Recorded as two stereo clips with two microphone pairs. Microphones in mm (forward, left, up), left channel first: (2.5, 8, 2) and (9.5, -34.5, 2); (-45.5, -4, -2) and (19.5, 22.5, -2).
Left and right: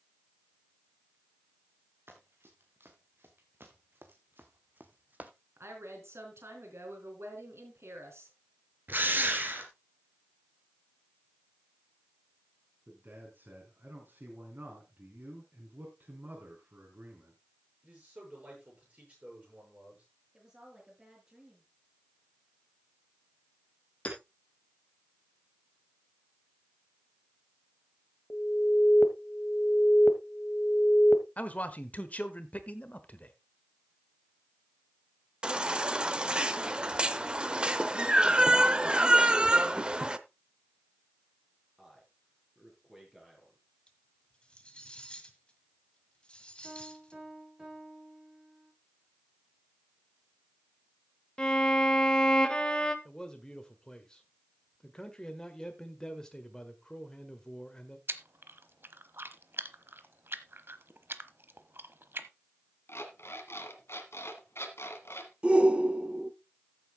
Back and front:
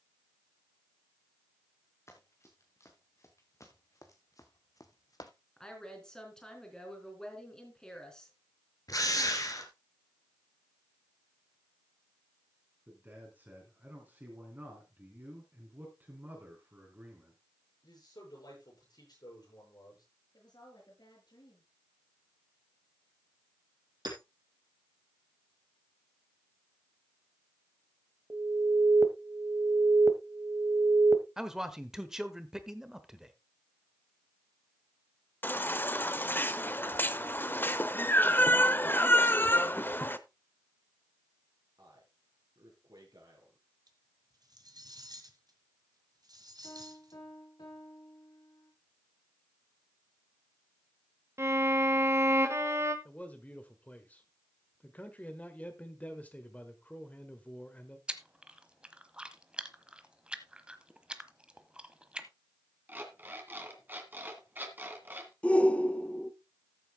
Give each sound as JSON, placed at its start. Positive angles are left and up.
{"t": 2.1, "sound": "running footsteps", "azimuth_deg": -110, "distance_m": 3.0}
{"t": 5.6, "sound": "a woman speaking", "azimuth_deg": -75, "distance_m": 4.0}
{"t": 8.9, "sound": "a drill", "azimuth_deg": -125, "distance_m": 2.5}
{"t": 12.9, "sound": "a man speaking", "azimuth_deg": -40, "distance_m": 3.5}
{"t": 17.8, "sound": "a man speaking", "azimuth_deg": -140, "distance_m": 8.0}
{"t": 20.3, "sound": "a woman speaking", "azimuth_deg": -160, "distance_m": 6.0}
{"t": 24.1, "sound": "hammering", "azimuth_deg": 35, "distance_m": 3.5}
{"t": 28.3, "sound": "an alarm", "azimuth_deg": 70, "distance_m": 1.3}
{"t": 31.4, "sound": "a man speaking", "azimuth_deg": 100, "distance_m": 1.1}
{"t": 35.4, "sound": "a baby crying", "azimuth_deg": -130, "distance_m": 0.7}
{"t": 41.8, "sound": "a man speaking", "azimuth_deg": 0, "distance_m": 5.0}
{"t": 43.9, "sound": "cutlery clinking", "azimuth_deg": 35, "distance_m": 1.5}
{"t": 46.6, "sound": "a piano", "azimuth_deg": -155, "distance_m": 5.0}
{"t": 51.4, "sound": "a violin", "azimuth_deg": 40, "distance_m": 1.3}
{"t": 53.0, "sound": "a man speaking", "azimuth_deg": 155, "distance_m": 1.4}
{"t": 58.1, "sound": "chewing", "azimuth_deg": -55, "distance_m": 1.0}
{"t": 62.9, "sound": "an alarm clock", "azimuth_deg": 85, "distance_m": 2.0}
{"t": 65.4, "sound": "a shout", "azimuth_deg": -110, "distance_m": 0.9}